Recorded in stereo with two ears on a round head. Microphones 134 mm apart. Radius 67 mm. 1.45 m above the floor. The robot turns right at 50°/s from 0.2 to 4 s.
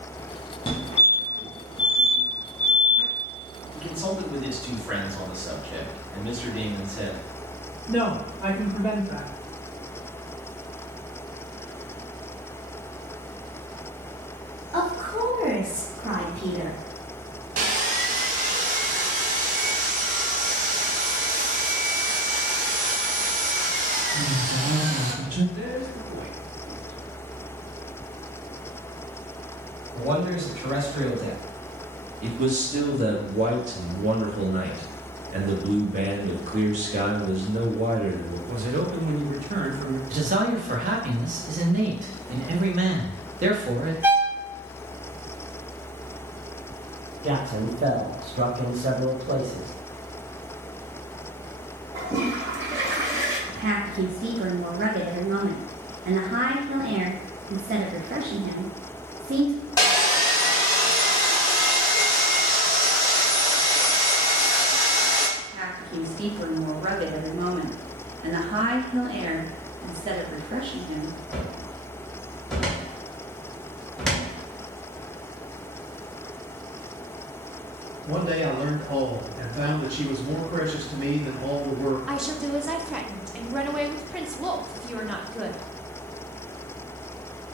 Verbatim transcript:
He consulted with his two friends on the subject, and Mister Damon said, "No, I can prevent that." "Of course," cried Peter. There's the point. Wonders of terrestrial depth. It was still that white and wonderful night, and the blue band of clear sky was no wider than it was. Was it open when you returned from... Desire for happiness is innate in every man. Therefore it... Gatton fell, struck in several places. Path became steeper and more rugged every moment, and the high hill air, instead of refreshing him, seemed Path became steeper and more rugged every moment, and the high hill air, instead of refreshing him, One day I learned all, and found that she was more precious to me than all the world. I shall do as I threatened, and run away with Prince Wolf if you are not good.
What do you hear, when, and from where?
0.7 s a fire alarm: 35° left (ahead or behind), 0.8 m; by 3.1 s 5° right (ahead or behind), 0.8 m
3.7 s a man speaking: centre (ahead or behind), 1.6 m; by 7.2 s 10° right (ahead or behind), 1.6 m
7.9 s a woman speaking: 15° right (ahead or behind), 1.4 m
14.7 s a woman speaking: centre (ahead or behind), 1.4 m
17.6 s sawing: 55° right (ahead or behind), 0.7 m
24.1 s a woman speaking: 45° right (ahead or behind), 0.9 m
25.6 s a woman speaking: 70° right (ahead or behind), 1.2 m
29.9 s a man speaking: 20° right (ahead or behind), 1.7 m
32.2 s a man speaking: 50° right (ahead or behind), 1.0 m
38.5 s a man speaking: 50° right (ahead or behind), 0.8 m
40.1 s a man speaking: 55° right (ahead or behind), 0.9 m
44.0 s a violin: 15° right (ahead or behind), 0.6 m
47.2 s a man speaking: 55° right (ahead or behind), 1.3 m
51.9 s a toilet flushing: 20° right (ahead or behind), 1.6 m
53.5 s a woman speaking: 60° right (ahead or behind), 0.7 m
59.8 s sawing: 25° left (ahead or behind), 1.0 m
65.4 s a woman speaking: 35° right (ahead or behind), 1.0 m
71.3 s a cupboard door: centre (ahead or behind), 0.9 m
78.1 s a man speaking: 25° right (ahead or behind), 1.2 m
82.1 s a woman speaking: 5° right (ahead or behind), 0.6 m